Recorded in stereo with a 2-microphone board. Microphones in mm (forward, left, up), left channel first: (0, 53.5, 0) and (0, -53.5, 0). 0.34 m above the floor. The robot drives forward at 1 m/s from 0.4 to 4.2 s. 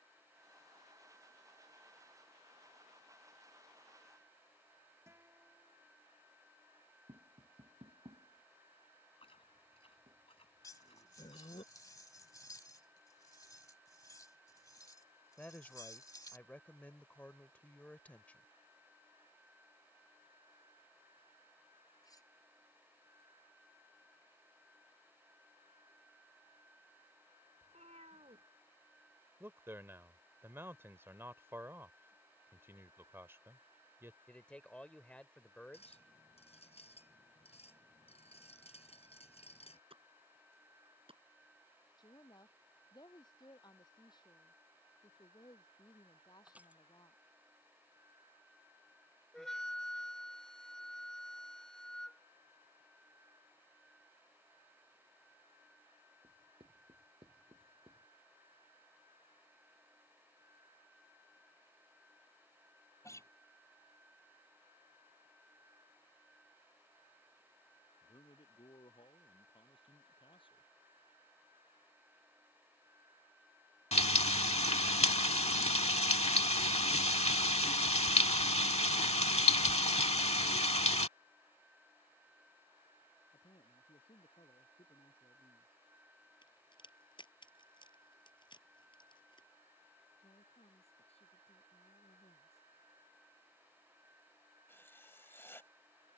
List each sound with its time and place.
5.1 s a guitar: 25° right (ahead or behind)
7.1 s tapping: 65° right (ahead or behind)
9.2 s chewing: 60° left (ahead or behind)
10.6 s cutlery clinking: 35° left (ahead or behind)
15.4 s a woman speaking: 15° left (ahead or behind)
22.0 s cutlery clinking: 35° left (ahead or behind)
27.6 s a cat meowing: 85° right
29.4 s a man speaking: 20° right (ahead or behind)
34.3 s a man speaking: 10° left (ahead or behind)
35.7 s a clink: 70° left (ahead or behind)
39.9 s a pop: 60° right (ahead or behind)
42.0 s a woman speaking: 40° left (ahead or behind)
46.5 s crushing: 15° right (ahead or behind)
49.3 s a flute: 5° left (ahead or behind)
56.2 s writing: 60° right (ahead or behind)
63.0 s a guitar: 25° left (ahead or behind)
68.0 s a man speaking: 50° left (ahead or behind)
73.9 s frying: 85° left
83.3 s a man speaking: 60° left (ahead or behind)
86.4 s a crack: 50° left (ahead or behind)
90.2 s a woman speaking: 75° left (ahead or behind)
94.7 s writing: 20° left (ahead or behind)